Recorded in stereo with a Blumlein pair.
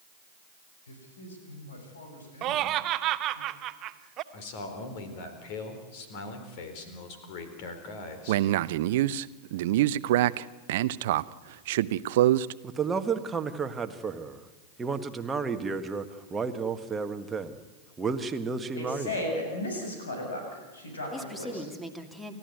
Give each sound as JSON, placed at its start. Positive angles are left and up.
{"t": 0.9, "sound": "a man speaking", "azimuth_deg": 65, "distance_m": 5.0}
{"t": 2.4, "sound": "laughter", "azimuth_deg": -35, "distance_m": 1.3}
{"t": 4.3, "sound": "a man speaking", "azimuth_deg": 45, "distance_m": 4.0}
{"t": 8.3, "sound": "a man speaking", "azimuth_deg": -55, "distance_m": 0.7}
{"t": 12.6, "sound": "a man speaking", "azimuth_deg": -15, "distance_m": 1.6}
{"t": 18.8, "sound": "a woman speaking", "azimuth_deg": 65, "distance_m": 8.0}
{"t": 21.1, "sound": "a woman speaking", "azimuth_deg": 5, "distance_m": 2.5}